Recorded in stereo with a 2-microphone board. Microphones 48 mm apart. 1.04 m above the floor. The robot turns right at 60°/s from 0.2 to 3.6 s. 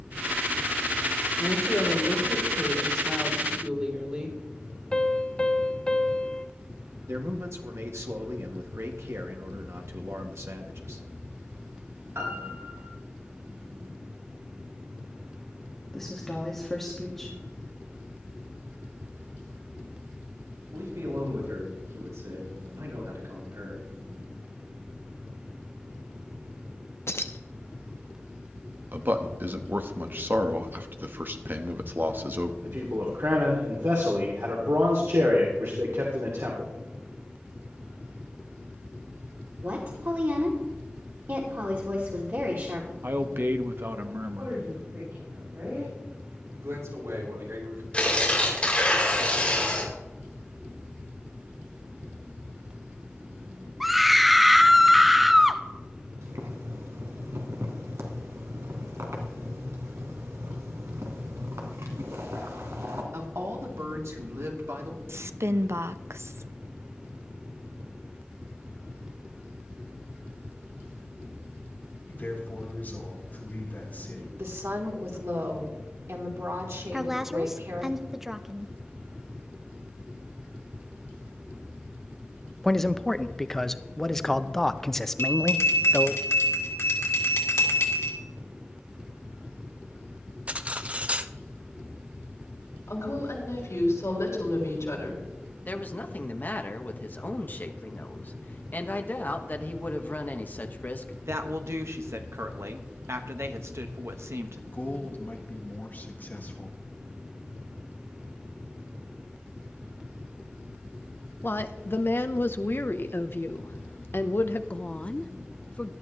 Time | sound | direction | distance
1.4 | a woman speaking | 70° left | 3.5 m
4.9 | a piano | 20° left (ahead or behind) | 0.9 m
7.1 | a man speaking | 70° right (ahead or behind) | 2.0 m
12.2 | a piano | 65° right (ahead or behind) | 5 m
15.9 | a woman speaking | 5° left (ahead or behind) | 1.7 m
20.7 | a man speaking | 85° right | 8 m
27.1 | keys jangling | 60° left (ahead or behind) | 0.8 m
28.9 | a man speaking | 50° right (ahead or behind) | 1.2 m
32.6 | a man speaking | 65° right (ahead or behind) | 2.5 m
39.6 | a woman speaking | 60° right (ahead or behind) | 2.5 m
43.0 | a man speaking | 50° right (ahead or behind) | 1.2 m
44.4 | a woman speaking | 55° right (ahead or behind) | 6.5 m
46.5 | a man speaking | 80° right | 6 m
47.9 | tearing paper | 20° left (ahead or behind) | 4 m
53.8 | a scream | centre (ahead or behind) | 0.8 m
56.2 | boiling | 75° right (ahead or behind) | 2.5 m
63.1 | a woman speaking | 75° right (ahead or behind) | 3 m
65.1 | a woman speaking | 65° right (ahead or behind) | 0.8 m
72.1 | a man speaking | 35° left (ahead or behind) | 7 m
74.4 | a woman speaking | 65° right (ahead or behind) | 3 m
76.9 | a woman speaking | 10° right (ahead or behind) | 0.7 m
82.6 | a man speaking | 10° left (ahead or behind) | 0.7 m
85.2 | a bell | 80° left | 2.5 m
90.5 | cutlery clinking | 30° right (ahead or behind) | 0.6 m
92.9 | a woman speaking | 80° left | 5.5 m
95.7 | a woman speaking | 35° left (ahead or behind) | 1.3 m
101.2 | a woman speaking | 65° right (ahead or behind) | 1.4 m
104.7 | a man speaking | 35° left (ahead or behind) | 1.2 m
111.4 | a woman speaking | 50° left (ahead or behind) | 0.8 m
114.7 | a woman speaking | 25° left (ahead or behind) | 0.5 m